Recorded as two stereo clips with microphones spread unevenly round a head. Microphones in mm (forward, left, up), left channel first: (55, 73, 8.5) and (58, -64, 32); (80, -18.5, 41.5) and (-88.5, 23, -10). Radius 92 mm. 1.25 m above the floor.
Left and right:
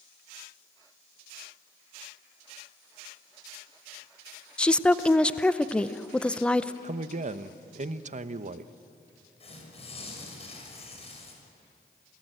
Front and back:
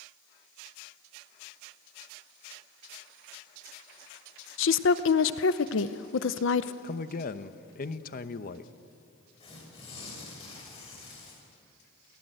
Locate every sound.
4.6 s a woman speaking: 10° left, 0.7 m
6.8 s a man speaking: 55° right, 1.0 m
9.4 s tearing paper: 45° left, 6.5 m